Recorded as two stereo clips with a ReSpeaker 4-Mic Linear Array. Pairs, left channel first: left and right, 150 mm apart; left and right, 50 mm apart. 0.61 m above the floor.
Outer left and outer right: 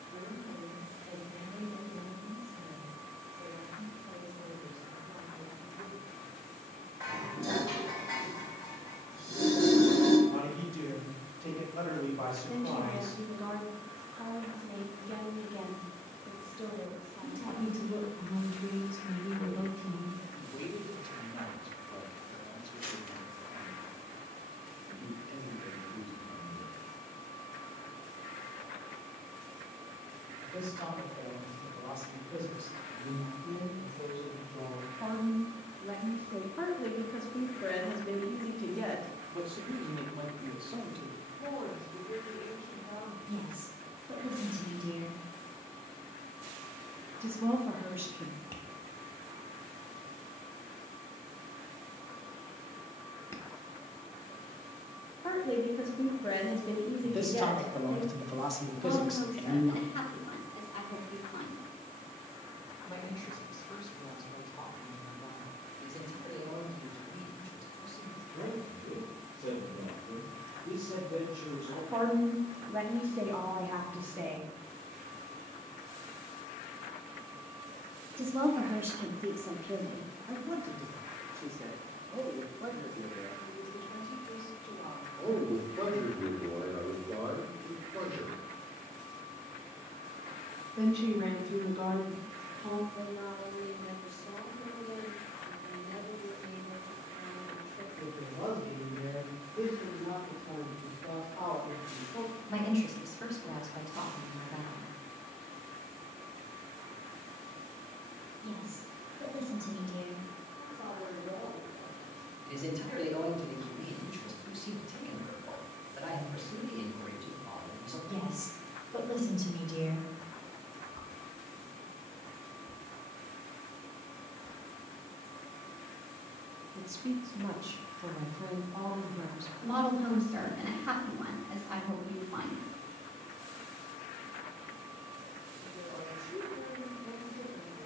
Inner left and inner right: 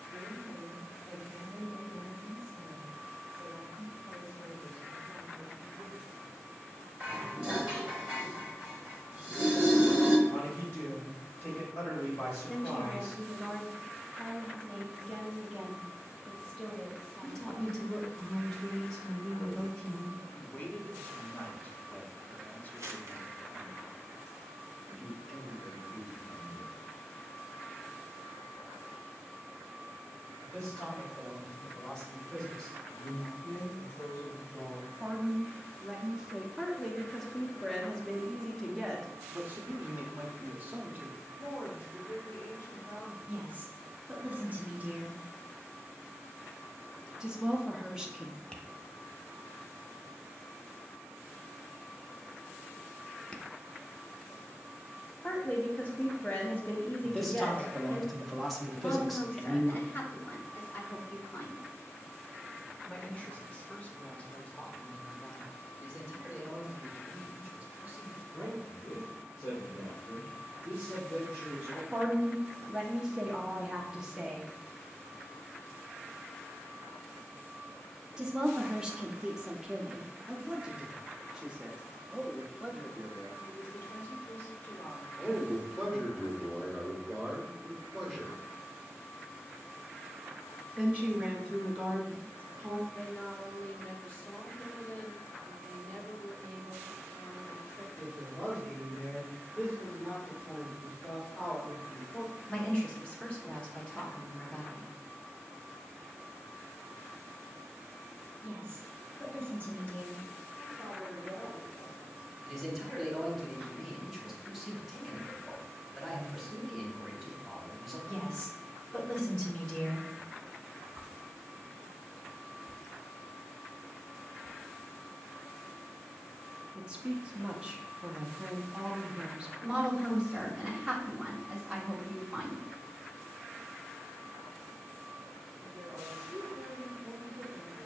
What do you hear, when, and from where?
0.1 s a woman speaking: 25° left (ahead or behind), 1.2 m; by 6.4 s 40° left (ahead or behind), 4 m
7.0 s dishes clattering: 20° right (ahead or behind), 1.5 m
10.3 s a man speaking: 40° left (ahead or behind), 2 m
12.5 s a woman speaking: 5° left (ahead or behind), 0.7 m
17.2 s a woman speaking: 15° left (ahead or behind), 1.6 m
20.4 s a man speaking: 30° left (ahead or behind), 0.6 m
22.8 s crumpling: 70° right (ahead or behind), 0.8 m
24.9 s a man speaking: centre (ahead or behind), 1.4 m
30.4 s a man speaking: 15° left (ahead or behind), 2.5 m
33.4 s a drawer: 45° left (ahead or behind), 2 m
35.0 s a woman speaking: 10° right (ahead or behind), 0.5 m
36.6 s a woman speaking: 5° left (ahead or behind), 0.6 m
39.3 s a man speaking: 35° right (ahead or behind), 0.9 m
41.4 s a woman speaking: 55° left (ahead or behind), 2.5 m
43.3 s a woman speaking: 30° right (ahead or behind), 1.0 m
47.2 s a woman speaking: 15° right (ahead or behind), 0.6 m
48.5 s tapping: 20° left (ahead or behind), 0.5 m
55.2 s a woman speaking: 30° left (ahead or behind), 0.8 m
57.0 s a man speaking: centre (ahead or behind), 0.8 m
58.8 s a woman speaking: 40° left (ahead or behind), 1.1 m
62.9 s a woman speaking: 25° left (ahead or behind), 0.9 m
65.8 s a man speaking: 25° right (ahead or behind), 1.3 m
68.3 s a man speaking: 55° left (ahead or behind), 2 m
71.9 s a woman speaking: 15° right (ahead or behind), 0.7 m
78.2 s a woman speaking: 15° right (ahead or behind), 0.6 m
80.3 s a man speaking: 15° right (ahead or behind), 0.8 m
82.1 s a man speaking: 20° right (ahead or behind), 0.6 m
83.5 s a woman speaking: 35° left (ahead or behind), 1.4 m
85.2 s a man speaking: 10° right (ahead or behind), 0.9 m
90.8 s a woman speaking: 30° right (ahead or behind), 0.8 m
92.9 s a woman speaking: 20° left (ahead or behind), 1.1 m
98.0 s a man speaking: 20° left (ahead or behind), 2 m
102.5 s a woman speaking: 25° left (ahead or behind), 1.2 m
108.4 s a woman speaking: 35° right (ahead or behind), 1.4 m
110.6 s a woman speaking: 50° left (ahead or behind), 1.3 m
112.5 s a man speaking: 5° right (ahead or behind), 1.2 m
118.1 s a woman speaking: 25° left (ahead or behind), 1.6 m
121.0 s a whoosh: 35° right (ahead or behind), 1.1 m
126.8 s a woman speaking: 20° right (ahead or behind), 0.6 m
129.6 s a woman speaking: 10° right (ahead or behind), 1.8 m
135.6 s a woman speaking: centre (ahead or behind), 1.4 m